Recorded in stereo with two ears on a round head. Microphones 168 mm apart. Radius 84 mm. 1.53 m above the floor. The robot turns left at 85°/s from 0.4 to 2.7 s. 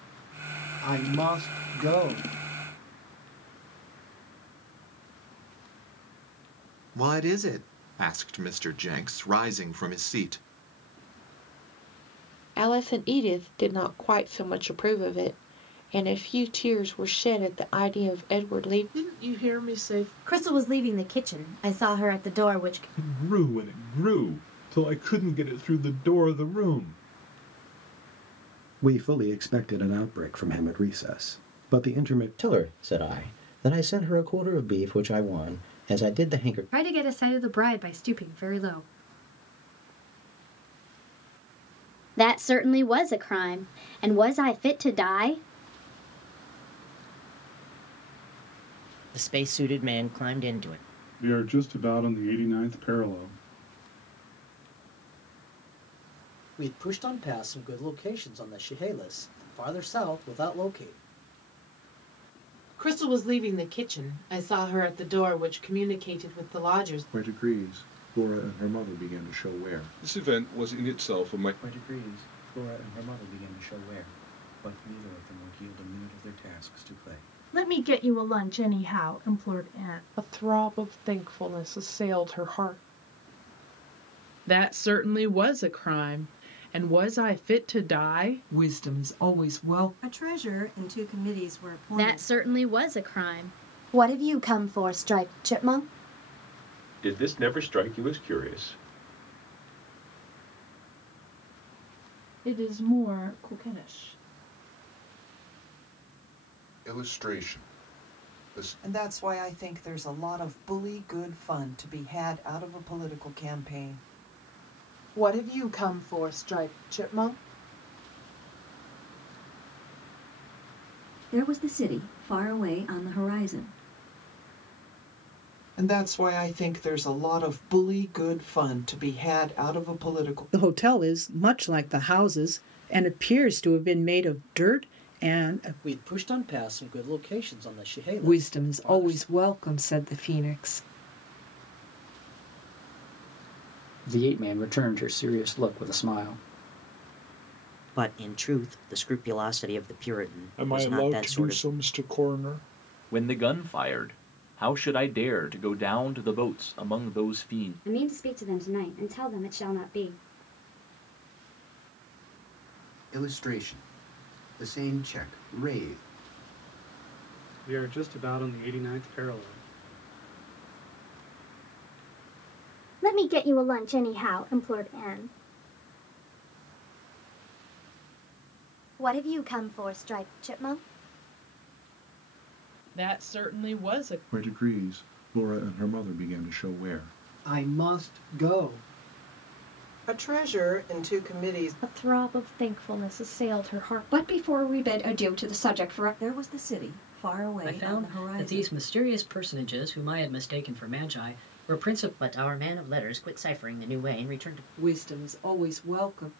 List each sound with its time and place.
0.8 s a man speaking: 25° left, 1.2 m; by 2.3 s 100° right, 1.2 m
7.0 s a man speaking: 75° right (ahead or behind), 0.8 m
12.6 s a woman speaking: 30° left (ahead or behind), 0.6 m
18.9 s a woman speaking: 70° right (ahead or behind), 1.1 m
20.3 s a woman speaking: 15° right (ahead or behind), 1.2 m
23.0 s a man speaking: 50° left (ahead or behind), 0.8 m
28.8 s a man speaking: 75° right (ahead or behind), 0.5 m
32.4 s a man speaking: 35° right (ahead or behind), 0.6 m
36.7 s a woman speaking: 75° right (ahead or behind), 1.0 m
42.2 s a woman speaking: centre (ahead or behind), 0.5 m
49.1 s a man speaking: 40° right (ahead or behind), 0.7 m
51.2 s a man speaking: 40° left (ahead or behind), 2 m
56.6 s a man speaking: 20° left (ahead or behind), 1.6 m
62.8 s a woman speaking: 25° right (ahead or behind), 2.5 m
67.1 s a man speaking: 70° right (ahead or behind), 1.5 m
70.0 s a man speaking: 35° right (ahead or behind), 0.9 m
71.6 s a man speaking: 20° right (ahead or behind), 3 m
77.5 s a woman speaking: 65° left (ahead or behind), 0.8 m
80.2 s a woman speaking: 25° right (ahead or behind), 0.7 m
84.5 s a woman speaking: 50° right (ahead or behind), 0.6 m
88.5 s a woman speaking: 85° right, 1.5 m
90.0 s a woman speaking: 80° right, 1.8 m
92.0 s a woman speaking: 55° right (ahead or behind), 0.5 m
93.9 s a woman speaking: 20° right (ahead or behind), 0.9 m
97.0 s a man speaking: 5° right (ahead or behind), 3 m
102.5 s a woman speaking: 30° right (ahead or behind), 1.7 m
106.8 s a man speaking: 15° right (ahead or behind), 3 m
108.8 s a woman speaking: 15° right (ahead or behind), 3 m
115.2 s a woman speaking: 15° left (ahead or behind), 1.5 m
121.3 s a woman speaking: 25° right (ahead or behind), 3 m
125.8 s a woman speaking: 30° left (ahead or behind), 2 m
130.5 s a woman speaking: 40° right (ahead or behind), 0.5 m
135.8 s a man speaking: 30° right (ahead or behind), 1.3 m
138.2 s a woman speaking: 45° left (ahead or behind), 0.7 m
144.1 s a man speaking: 20° left (ahead or behind), 1.0 m
148.0 s a man speaking: centre (ahead or behind), 0.6 m
150.6 s a man speaking: 35° right (ahead or behind), 0.9 m
153.1 s a man speaking: 10° left (ahead or behind), 0.8 m
157.8 s a woman speaking: 40° left (ahead or behind), 2.5 m
163.1 s a man speaking: 20° right (ahead or behind), 3 m
167.7 s a man speaking: centre (ahead or behind), 1.9 m
173.0 s a woman speaking: 15° left (ahead or behind), 0.6 m
179.0 s a woman speaking: 5° left (ahead or behind), 1.1 m
182.9 s a woman speaking: 35° right (ahead or behind), 0.8 m
184.3 s a man speaking: 75° right (ahead or behind), 1.1 m
187.4 s a man speaking: 50° right (ahead or behind), 1.6 m
190.1 s a woman speaking: 15° right (ahead or behind), 3 m
191.8 s a woman speaking: 35° right (ahead or behind), 1.2 m
194.1 s a woman speaking: 25° right (ahead or behind), 2.5 m
196.2 s a woman speaking: 15° right (ahead or behind), 1.9 m
197.7 s a man speaking: 70° right (ahead or behind), 1.7 m
202.2 s a man speaking: 85° right, 1.1 m
204.8 s a woman speaking: 50° right (ahead or behind), 1.9 m